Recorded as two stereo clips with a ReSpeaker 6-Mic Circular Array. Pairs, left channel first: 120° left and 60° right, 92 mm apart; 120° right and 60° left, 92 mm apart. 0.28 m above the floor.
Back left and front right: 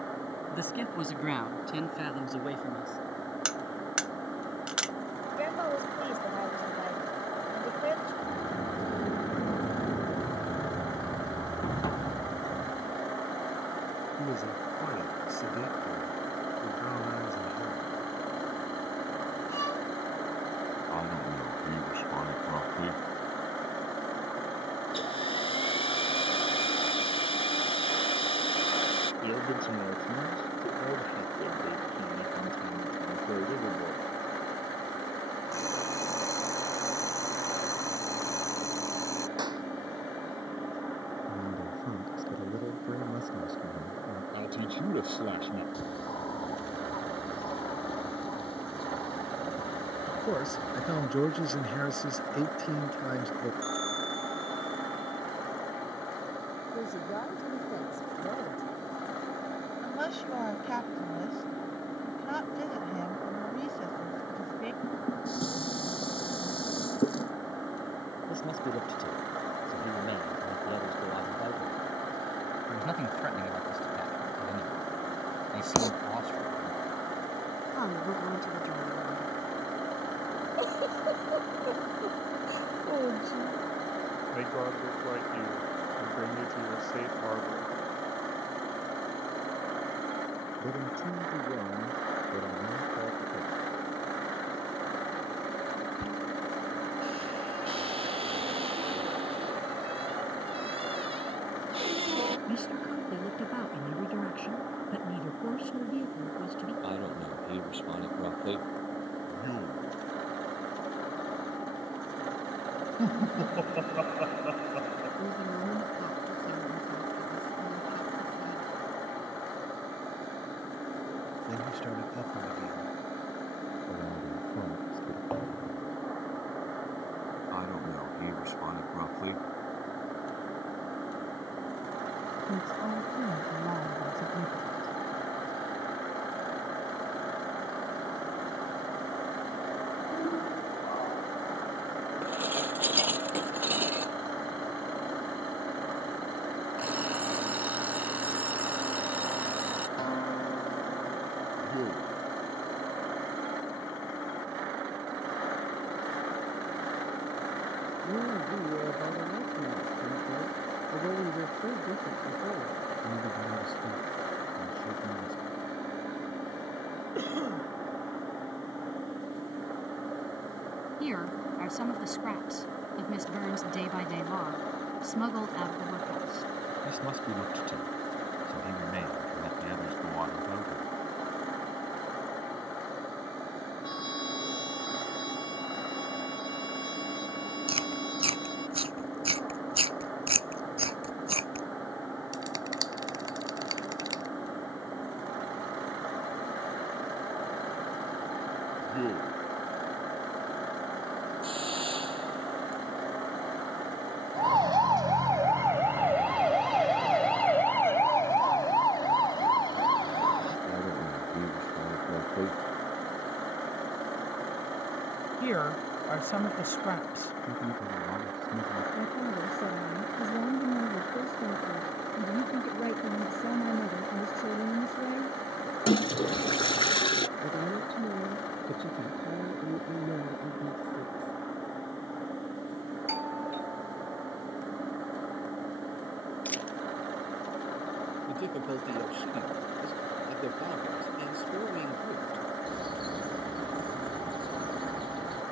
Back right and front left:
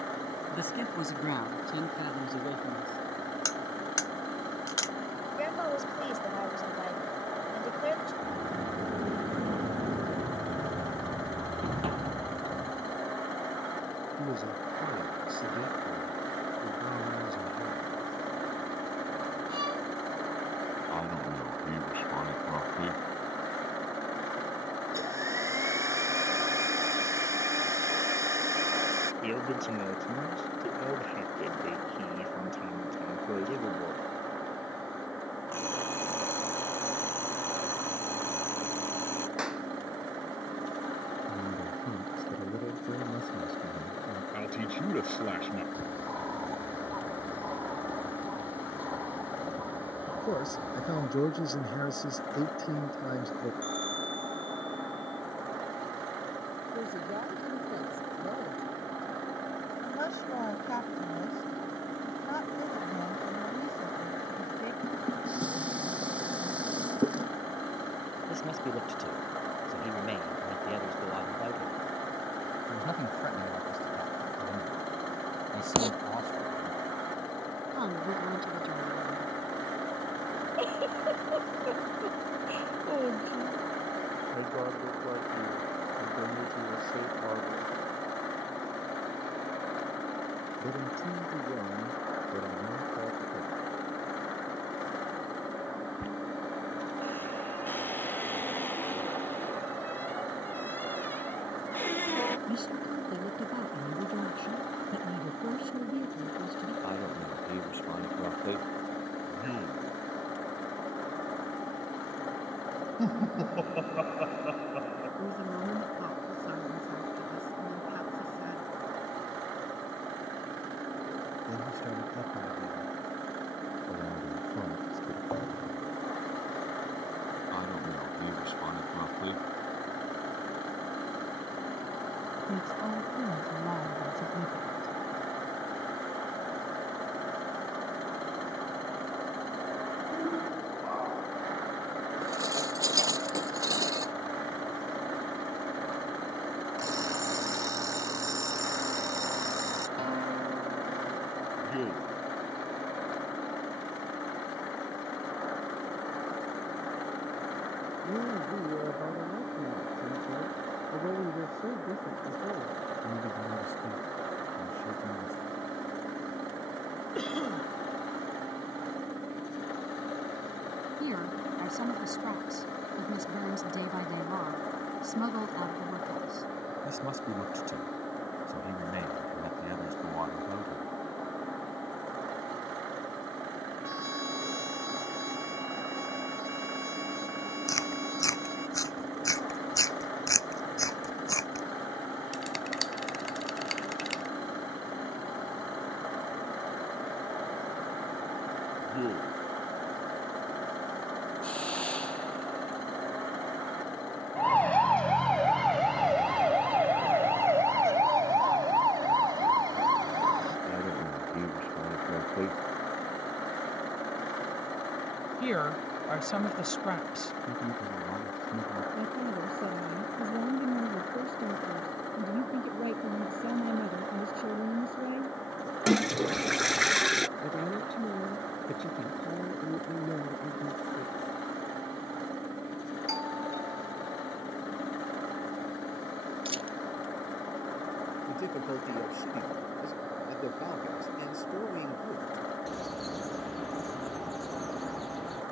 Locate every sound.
0.5 s a man speaking: 175° left; by 3.0 s 140° right
3.5 s cutlery clinking: 135° right
5.4 s a woman speaking: 40° right
8.2 s a sliding door: 75° left
14.2 s a man speaking: 65° left
19.5 s a violin: 65° left
20.9 s a man speaking: 175° left
24.9 s a hair dryer: 120° left
29.2 s a man speaking: 150° left
35.5 s an alarm clock: 175° left
39.4 s a clap: 20° right
41.3 s a man speaking: 95° right
44.3 s a man speaking: 40° right
45.7 s a bird: 135° left
50.1 s a man speaking: 155° right
53.6 s a bell: 35° left
56.7 s a woman speaking: 60° left
59.8 s a woman speaking: 150° right
64.8 s dishes clattering: 135° left
68.3 s a man speaking: 155° left
72.7 s a man speaking: 140° right
75.8 s writing: 70° left
77.7 s a woman speaking: 70° left
80.6 s a giggle: 5° right
84.3 s a man speaking: 25° left
90.6 s a man speaking: straight ahead
96.0 s a squeak: 50° right
102.5 s a man speaking: 45° left
106.8 s a man speaking: 55° right
109.3 s a man speaking: 135° left
113.0 s laughter: 25° right
115.2 s a woman speaking: 125° left
121.5 s a man speaking: 30° left
123.9 s a man speaking: 150° left
125.3 s a thud: 165° right
127.5 s a man speaking: 110° right
132.4 s a woman speaking: 25° right
140.1 s a shout: 140° left
142.2 s dishes clattering: 10° left
146.8 s an alarm clock: 10° left
150.0 s a guitar: 80° left
151.6 s a man speaking: 15° right
158.0 s a woman speaking: 5° left
163.0 s a man speaking: 65° right
167.2 s a cough: 45° right
171.0 s a woman speaking: 25° left
176.8 s a man speaking: 10° left
183.8 s a trumpet: 115° left
187.7 s chewing: 65° right
192.3 s a finger snap: 30° right
198.8 s a man speaking: 45° left
201.4 s a hiss: 40° right
204.3 s a siren: 55° right; by 210.6 s 100° left
210.7 s a man speaking: 165° left
215.4 s a woman speaking: 165° left
217.5 s a man speaking: 150° right
218.9 s a woman speaking: 65° left
225.9 s a toilet flushing: 150° left
227.4 s a woman speaking: 35° right
233.1 s a doorbell: 5° left
236.4 s a dropped coin: 45° left
238.3 s a man speaking: 60° right
242.7 s a bird: 30° right